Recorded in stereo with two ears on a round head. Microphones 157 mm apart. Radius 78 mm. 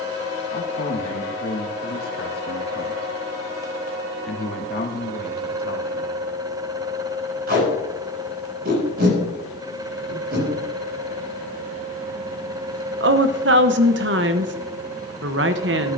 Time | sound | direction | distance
0.5 | a man speaking | 60° left (ahead or behind) | 1.9 m
7.5 | tape being pulled | 60° right (ahead or behind) | 6 m
13.0 | a woman speaking | 70° right (ahead or behind) | 0.8 m